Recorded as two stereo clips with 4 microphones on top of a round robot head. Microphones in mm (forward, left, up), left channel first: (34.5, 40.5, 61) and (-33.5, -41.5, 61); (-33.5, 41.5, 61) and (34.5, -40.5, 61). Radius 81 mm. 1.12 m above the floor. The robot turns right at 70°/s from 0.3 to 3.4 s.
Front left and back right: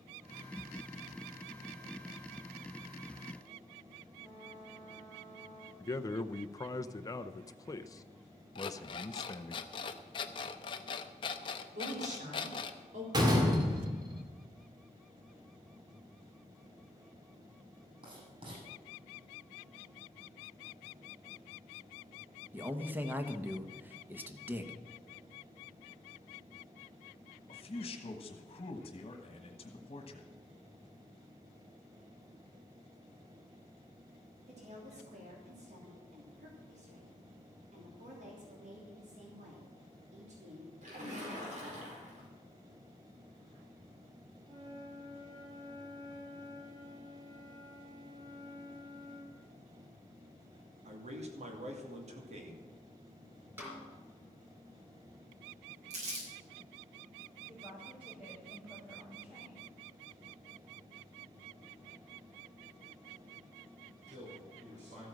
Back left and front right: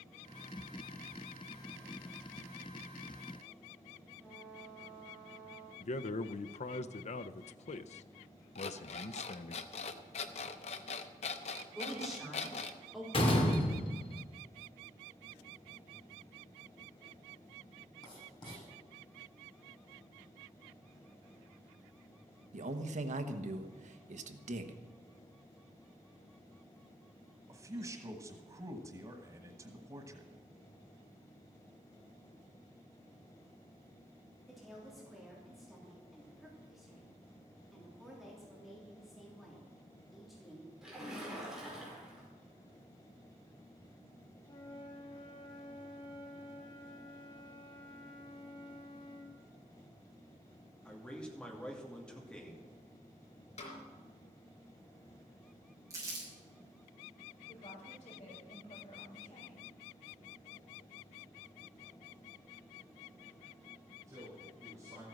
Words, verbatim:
Together, we prized it out of its place. Lesson standing. The only thing I can do is to dig. A few strokes of cruelty are added to the portrait. The tail was square and stomach and perfectly straight, and the four legs were made in the same way, each being I raised my rifle and took aim. You got your ticket and put her on the train. Joe, you were silent.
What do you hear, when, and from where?
4.2 s a trumpet: 135° right, 7.5 m
5.8 s a man speaking: 110° left, 0.6 m
8.6 s an alarm clock: 100° left, 0.6 m
11.7 s a woman speaking: 140° right, 4 m
13.1 s a door slam: 175° left, 2 m
18.0 s writing: 175° right, 7.5 m
22.5 s a man speaking: 55° right, 1.2 m
27.5 s a man speaking: 5° left, 1.3 m
34.5 s a woman speaking: 140° right, 3 m
40.8 s a splash: 135° right, 5 m
44.5 s a flute: straight behind, 1.9 m
50.9 s a man speaking: 150° right, 2.5 m
53.6 s a snare drum: 160° left, 4.5 m
55.9 s crumpling: 115° right, 6 m
57.5 s a woman speaking: straight behind, 4.5 m
64.1 s a man speaking: 115° right, 5.5 m